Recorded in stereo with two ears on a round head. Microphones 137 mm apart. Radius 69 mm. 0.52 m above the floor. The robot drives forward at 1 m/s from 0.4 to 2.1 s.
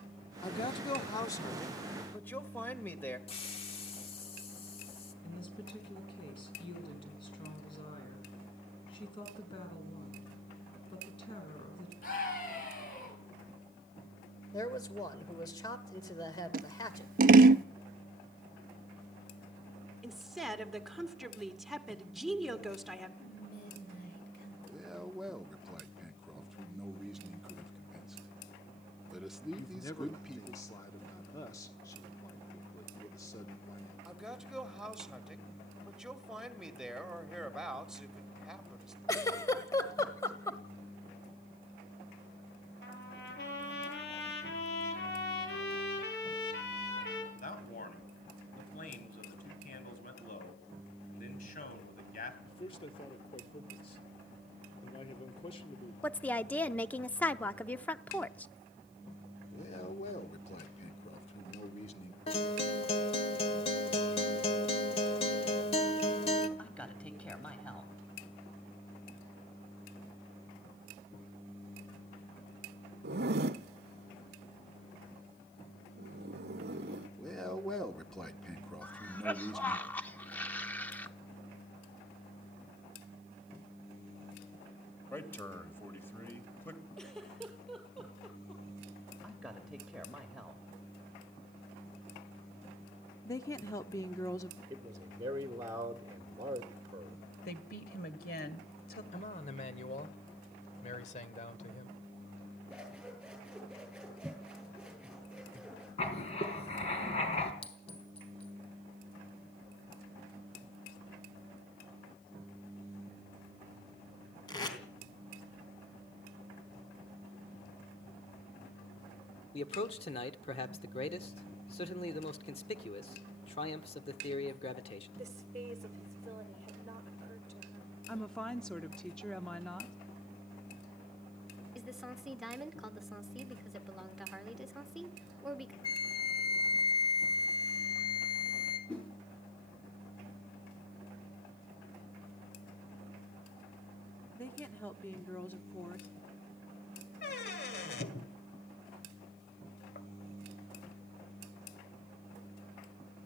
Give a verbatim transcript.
I've got to go house hunting, but you'll find me there. In this particular case, yielded to his strong desire, she thought the battle won, but the terror of the... There was one who was chopped into the head with a hatchet. Instead of the comfortably tepid, genial ghost I have... Yeah, well, replied Pencroft, whom no reasoning could have convinced. Let us leave these good people slide about us, she replied quickly, with a sudden plan. I've got to go house hunting, but you'll find me there or hereabouts if it happens. Without warning, the flames of the two candles went low, then shone with a gap. At first I thought it quite hopeless. I have unquestionably... What's the idea in making a sidewalk of your front porch? Yeah, well, replied Pencroft, who no reasoning... I've got to take care of my health. Well, well, replied Pencroft, who no reasoning... Right turn, forty-three. Click. I've got to take care of my health. They can't help being girls of... It was a very loud and large purr. They beat him again. Till... Come on, Emmanuel, Mary sang down to him. We approach tonight perhaps the greatest, certainly the most conspicuous, triumphs of the theory of gravitation. This phase of his villainy had not occurred to her. I'm a fine sort of teacher, am I not? Is the Sancy diamond called the Sancy because it belonged to Harley de Sancy, or because... They can't help being girls of force.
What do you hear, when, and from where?
0.4 s a man speaking: 30° left (ahead or behind), 0.8 m; by 3.2 s 15° left (ahead or behind), 1.6 m
3.3 s a hiss: 40° left (ahead or behind), 1.6 m
5.2 s a woman speaking: 35° left (ahead or behind), 5 m
12.0 s a scream: 60° left (ahead or behind), 8.5 m
14.5 s a man speaking: 25° left (ahead or behind), 2.5 m
16.5 s scissors: 60° right (ahead or behind), 0.7 m
20.0 s a woman speaking: centre (ahead or behind), 1.8 m
23.2 s whispering: 60° left (ahead or behind), 2 m
24.7 s a man speaking: 5° right (ahead or behind), 0.7 m
29.6 s a man speaking: 20° left (ahead or behind), 1.1 m
34.0 s a man speaking: 5° right (ahead or behind), 1.9 m
39.1 s a giggle: 20° left (ahead or behind), 1.8 m
42.8 s a trumpet: 80° left, 6.5 m
47.3 s a man speaking: 60° left (ahead or behind), 3.5 m
52.5 s a man speaking: 35° left (ahead or behind), 1.4 m
56.0 s a woman speaking: 10° left (ahead or behind), 0.7 m
59.5 s a man speaking: 45° left (ahead or behind), 1.4 m
62.3 s a guitar: 40° left (ahead or behind), 1.7 m
66.6 s a man speaking: 10° left (ahead or behind), 3.5 m
73.0 s a zipper: 70° right (ahead or behind), 0.8 m
77.2 s a man speaking: 5° left (ahead or behind), 1.4 m
78.8 s a cough: 10° left (ahead or behind), 1.4 m
85.1 s a man speaking: 15° left (ahead or behind), 3 m
87.0 s a giggle: 5° left (ahead or behind), 4 m
89.2 s a man speaking: 5° right (ahead or behind), 1.7 m
93.2 s a woman speaking: 20° left (ahead or behind), 0.7 m
94.7 s a man speaking: 20° right (ahead or behind), 1.6 m
97.5 s a woman speaking: 65° left (ahead or behind), 2 m
99.1 s a man speaking: 45° left (ahead or behind), 1.5 m
102.7 s scissors: 5° right (ahead or behind), 9.5 m
106.0 s writing: 45° left (ahead or behind), 3.5 m
107.6 s a clink: 40° left (ahead or behind), 3.5 m
114.5 s tape being pulled: 25° left (ahead or behind), 3.5 m
119.5 s a man speaking: 40° left (ahead or behind), 1.2 m
125.2 s a woman speaking: 20° right (ahead or behind), 1.5 m
128.1 s a woman speaking: 5° left (ahead or behind), 0.7 m
131.8 s a woman speaking: centre (ahead or behind), 1.5 m
135.8 s a flute: 30° left (ahead or behind), 3 m
138.9 s a whoosh: 10° left (ahead or behind), 5.5 m
144.3 s a woman speaking: 15° left (ahead or behind), 1.1 m
147.2 s a squeak: 70° left (ahead or behind), 1.9 m